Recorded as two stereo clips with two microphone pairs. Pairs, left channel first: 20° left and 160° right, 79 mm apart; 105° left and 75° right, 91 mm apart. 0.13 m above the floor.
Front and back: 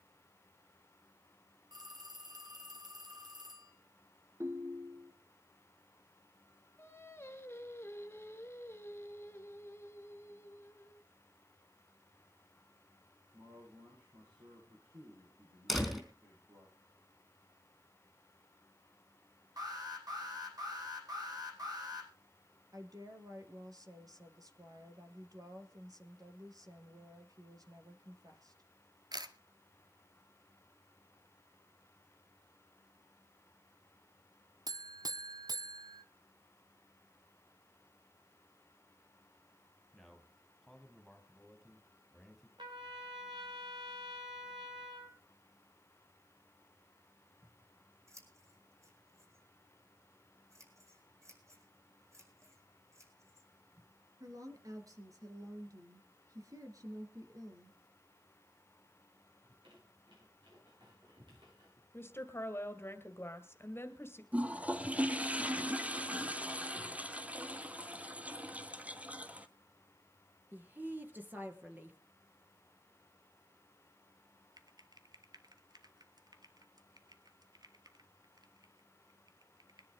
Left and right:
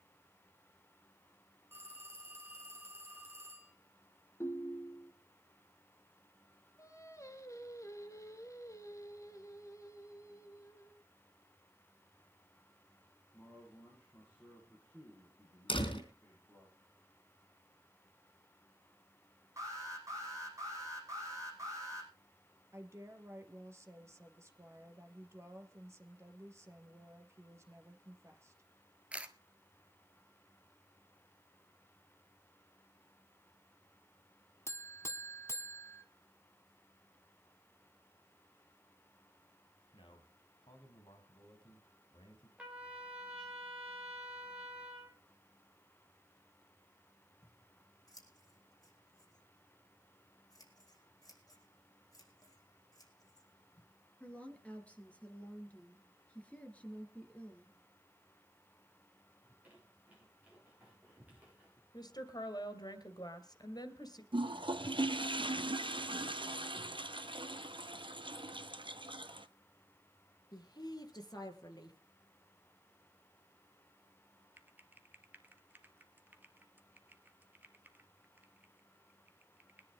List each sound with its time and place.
1.7 s a phone ringing: 140° right, 3.5 m
4.4 s a ringtone: 155° left, 1.0 m
6.8 s singing: 65° left, 2 m
13.3 s a man speaking: 170° right, 10 m
15.7 s a door slam: 115° left, 4 m
19.6 s an alarm: 130° right, 6 m
22.7 s a woman speaking: 130° right, 2.5 m
29.1 s a camera shutter: 150° right, 1.3 m
34.7 s a buzzer: 165° left, 1.1 m
39.9 s a man speaking: 110° left, 3.5 m
42.6 s a trumpet: 155° right, 4.5 m
47.4 s scissors: 150° left, 5 m
54.2 s a woman speaking: 175° left, 2.5 m
59.4 s a squeak: 145° right, 10 m
61.9 s a woman speaking: 75° left, 2 m
64.3 s a toilet flushing: 90° right, 1.0 m
70.5 s a woman speaking: 135° left, 3 m
74.6 s typing on a keyboard: 140° right, 1.4 m